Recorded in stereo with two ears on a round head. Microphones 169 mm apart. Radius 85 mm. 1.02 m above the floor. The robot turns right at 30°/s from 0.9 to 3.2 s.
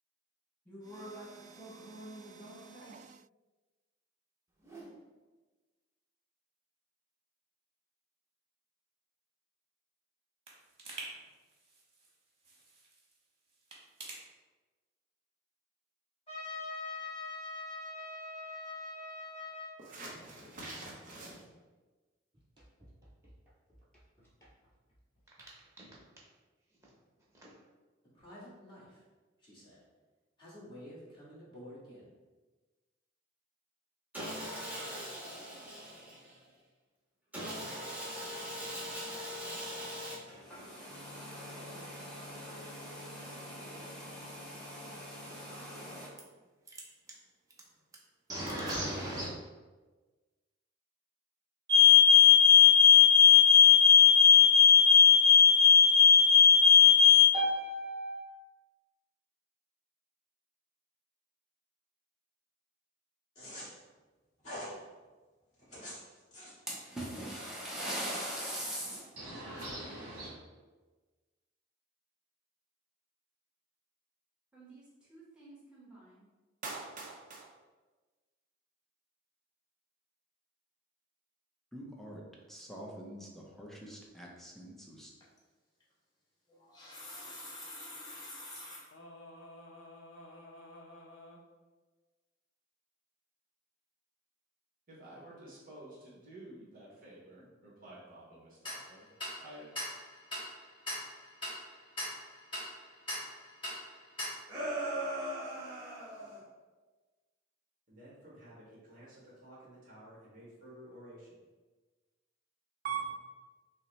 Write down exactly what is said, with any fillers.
You roar like the foghorn all day. The private life, she said, has a way of coming aboard again. From these two things combined, true art softens the harshest accents of uh, If I were disposed to do that favor, replied Baba wistfully, I... And then, from habit, he glanced at the clock in the tower and made further oration.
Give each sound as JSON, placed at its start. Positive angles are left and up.
{"t": 0.7, "sound": "a woman speaking", "azimuth_deg": 20, "distance_m": 1.1}
{"t": 4.5, "sound": "a whoosh", "side_deg": -15, "distance_m": 0.6}
{"t": 10.5, "sound": "a pop", "side_deg": -30, "distance_m": 0.9}
{"t": 16.3, "sound": "a trumpet", "side_deg": 30, "distance_m": 0.9}
{"t": 19.8, "sound": "scissors", "side_deg": -45, "distance_m": 0.8}
{"t": 22.3, "sound": "running footsteps", "side_deg": -30, "distance_m": 1.5}
{"t": 25.3, "sound": "a crack", "side_deg": -15, "distance_m": 0.8}
{"t": 28.0, "sound": "a man speaking", "side_deg": 25, "distance_m": 1.5}
{"t": 34.1, "sound": "sawing", "side_deg": -5, "distance_m": 0.7}
{"t": 40.3, "sound": "a hair dryer", "side_deg": 5, "distance_m": 0.9}
{"t": 46.2, "sound": "crushing", "side_deg": -15, "distance_m": 0.5}
{"t": 48.3, "sound": "a bird", "side_deg": -20, "distance_m": 0.9}
{"t": 51.7, "sound": "a fire alarm", "side_deg": -20, "distance_m": 1.8}
{"t": 57.3, "sound": "a piano", "side_deg": -25, "distance_m": 0.9}
{"t": 63.4, "sound": "a zipper", "side_deg": 40, "distance_m": 1.8}
{"t": 66.7, "sound": "a splash", "side_deg": -5, "distance_m": 0.7}
{"t": 69.2, "sound": "a bird", "side_deg": -45, "distance_m": 1.5}
{"t": 74.5, "sound": "a woman speaking", "side_deg": -5, "distance_m": 1.0}
{"t": 76.6, "sound": "a clap", "side_deg": -45, "distance_m": 0.6}
{"t": 81.7, "sound": "a man speaking", "side_deg": 0, "distance_m": 0.6}
{"t": 85.2, "sound": "a running tap", "side_deg": 20, "distance_m": 0.8}
{"t": 88.9, "sound": "singing", "side_deg": 70, "distance_m": 0.6}
{"t": 94.9, "sound": "a man speaking", "side_deg": -45, "distance_m": 1.2}
{"t": 98.7, "sound": "ticking", "side_deg": 25, "distance_m": 1.8}
{"t": 104.5, "sound": "a shout", "side_deg": -20, "distance_m": 1.1}
{"t": 107.9, "sound": "a man speaking", "side_deg": -45, "distance_m": 1.7}
{"t": 112.8, "sound": "a camera shutter", "side_deg": -55, "distance_m": 0.7}